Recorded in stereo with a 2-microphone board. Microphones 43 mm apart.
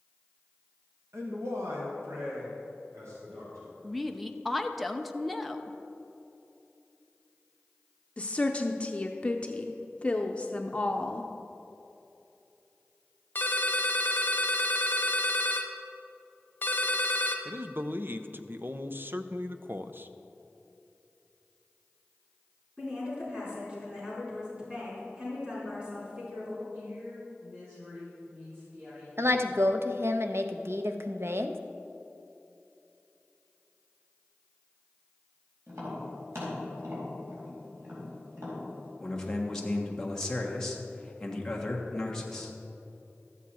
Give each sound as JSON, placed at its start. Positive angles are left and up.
{"t": 1.1, "sound": "a man speaking", "side_deg": -80, "distance_m": 1.1}
{"t": 3.8, "sound": "a woman speaking", "side_deg": 0, "distance_m": 0.6}
{"t": 8.2, "sound": "a woman speaking", "side_deg": 25, "distance_m": 0.6}
{"t": 13.3, "sound": "a ringtone", "side_deg": 45, "distance_m": 1.0}
{"t": 17.4, "sound": "a man speaking", "side_deg": -50, "distance_m": 0.5}
{"t": 22.8, "sound": "a woman speaking", "side_deg": -25, "distance_m": 4.0}
{"t": 26.7, "sound": "a woman speaking", "side_deg": -75, "distance_m": 4.0}
{"t": 29.2, "sound": "a woman speaking", "side_deg": -60, "distance_m": 0.7}
{"t": 35.7, "sound": "tapping", "side_deg": -70, "distance_m": 4.0}
{"t": 39.0, "sound": "a man speaking", "side_deg": 10, "distance_m": 1.4}